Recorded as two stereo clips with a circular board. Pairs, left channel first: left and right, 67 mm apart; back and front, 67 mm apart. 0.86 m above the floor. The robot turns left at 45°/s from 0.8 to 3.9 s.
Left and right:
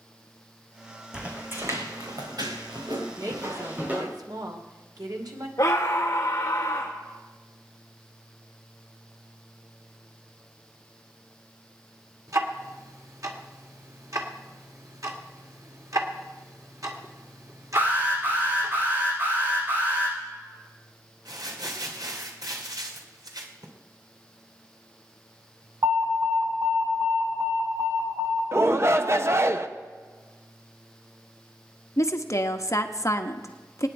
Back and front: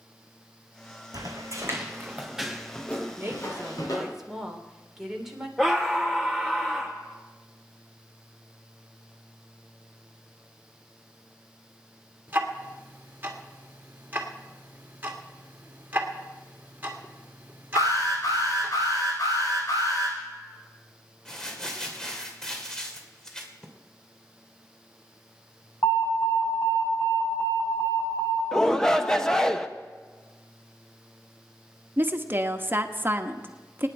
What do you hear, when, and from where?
1.1 s footsteps: 15° right, 2 m; by 4.0 s 155° right, 5.5 m
3.2 s a woman speaking: 55° right, 2.5 m; by 5.5 s 85° right, 2.5 m
5.6 s a scream: 95° left, 1.2 m
12.3 s ticking: 60° right, 2.5 m
17.8 s an alarm: 145° right, 6.5 m
21.2 s crumpling: 100° right, 2.5 m
25.8 s an alarm: 130° right, 7.5 m
28.5 s a shout: 100° right, 0.8 m
32.0 s a woman speaking: 55° left, 0.9 m